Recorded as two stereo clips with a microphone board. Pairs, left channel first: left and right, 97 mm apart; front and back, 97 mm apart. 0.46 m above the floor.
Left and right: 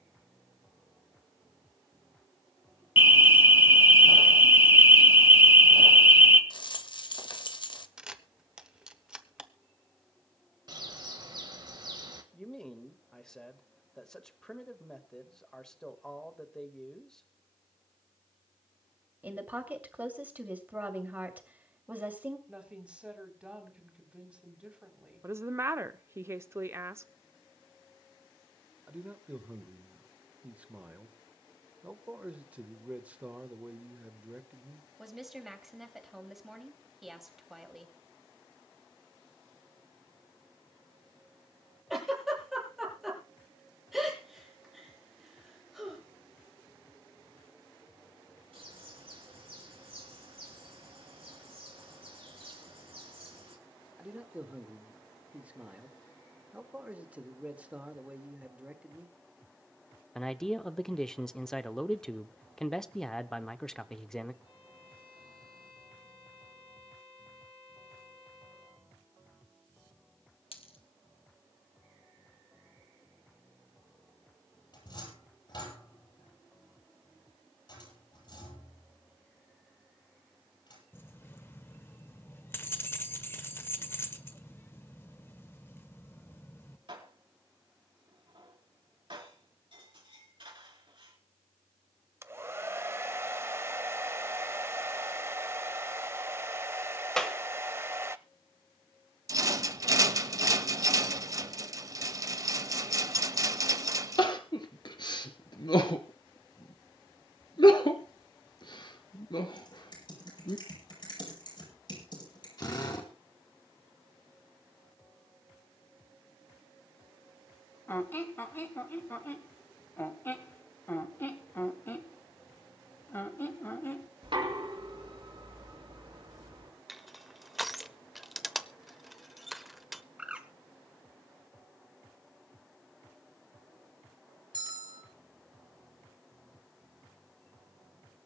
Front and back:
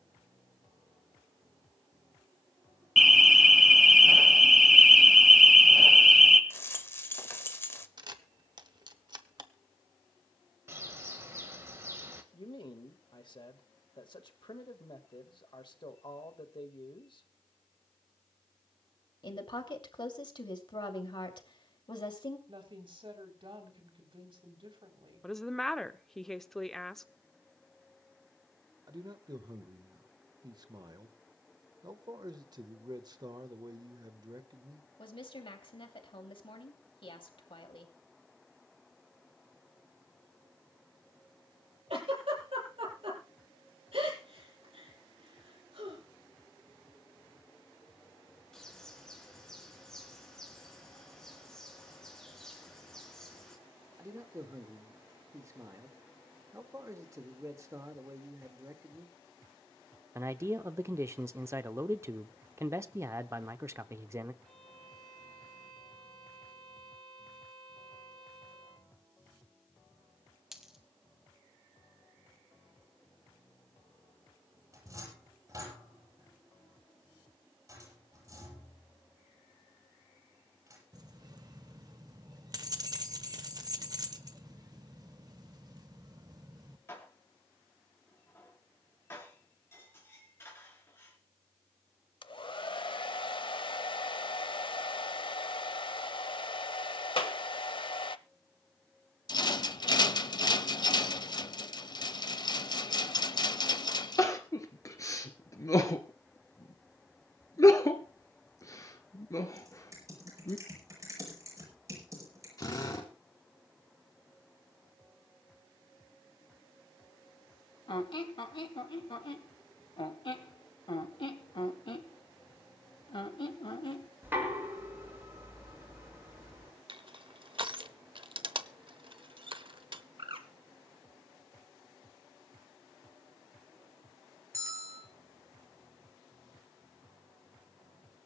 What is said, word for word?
You mean, I said, that such primitive methods are still all that they use? In the pocket closest to his throbbing heart was a sing- Nothing said or done can convince them differently. What is the matter? He hastily asked. I do not feel hungry now, he smiled. How far is it to the Red Star the way you have directed me? Was Mister Maxineff at home this morning? He asked quietly. I do not feel hungry, he smiled. How far is it to the Red Star the way you have directed me? An idea of the conditions inside a loaded tube can best be had by microscopic examination. No. No. No.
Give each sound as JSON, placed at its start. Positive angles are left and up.
{"t": 3.0, "sound": "an alarm", "azimuth_deg": 90, "distance_m": 1.6}
{"t": 6.5, "sound": "a rattle", "azimuth_deg": 65, "distance_m": 0.9}
{"t": 8.0, "sound": "a camera shutter", "azimuth_deg": -170, "distance_m": 1.0}
{"t": 10.7, "sound": "a bird", "azimuth_deg": -120, "distance_m": 1.8}
{"t": 12.3, "sound": "a man speaking", "azimuth_deg": 5, "distance_m": 1.7}
{"t": 19.2, "sound": "a woman speaking", "azimuth_deg": -20, "distance_m": 2.5}
{"t": 22.5, "sound": "a woman speaking", "azimuth_deg": -165, "distance_m": 3.5}
{"t": 25.2, "sound": "a woman speaking", "azimuth_deg": -85, "distance_m": 0.8}
{"t": 28.9, "sound": "a man speaking", "azimuth_deg": -160, "distance_m": 1.4}
{"t": 35.0, "sound": "a woman speaking", "azimuth_deg": -5, "distance_m": 2.5}
{"t": 41.9, "sound": "a giggle", "azimuth_deg": -175, "distance_m": 5.5}
{"t": 48.5, "sound": "a bird", "azimuth_deg": -85, "distance_m": 3.5}
{"t": 54.0, "sound": "a man speaking", "azimuth_deg": -155, "distance_m": 1.6}
{"t": 60.1, "sound": "a man speaking", "azimuth_deg": 170, "distance_m": 0.8}
{"t": 64.4, "sound": "a violin", "azimuth_deg": 85, "distance_m": 6.5}
{"t": 70.5, "sound": "a dropped coin", "azimuth_deg": 95, "distance_m": 2.0}
{"t": 74.7, "sound": "a cupboard door", "azimuth_deg": 125, "distance_m": 9.5}
{"t": 80.9, "sound": "keys jangling", "azimuth_deg": 150, "distance_m": 1.1}
{"t": 86.9, "sound": "dishes clattering", "azimuth_deg": -65, "distance_m": 4.5}
{"t": 92.2, "sound": "a hair dryer", "azimuth_deg": -25, "distance_m": 0.6}
{"t": 97.2, "sound": "a clap", "azimuth_deg": 5, "distance_m": 1.7}
{"t": 99.3, "sound": "a rattle", "azimuth_deg": -40, "distance_m": 0.6}
{"t": 104.2, "sound": "crying", "azimuth_deg": 55, "distance_m": 1.6}
{"t": 109.6, "sound": "typing on a keyboard", "azimuth_deg": 125, "distance_m": 9.0}
{"t": 112.6, "sound": "a drill", "azimuth_deg": 50, "distance_m": 4.5}
{"t": 117.9, "sound": "a squeak", "azimuth_deg": 25, "distance_m": 1.5}
{"t": 124.2, "sound": "knocking", "azimuth_deg": -115, "distance_m": 6.5}
{"t": 126.9, "sound": "crushing", "azimuth_deg": 180, "distance_m": 0.7}
{"t": 130.2, "sound": "a bird", "azimuth_deg": -165, "distance_m": 1.4}
{"t": 134.5, "sound": "a bell", "azimuth_deg": -125, "distance_m": 4.0}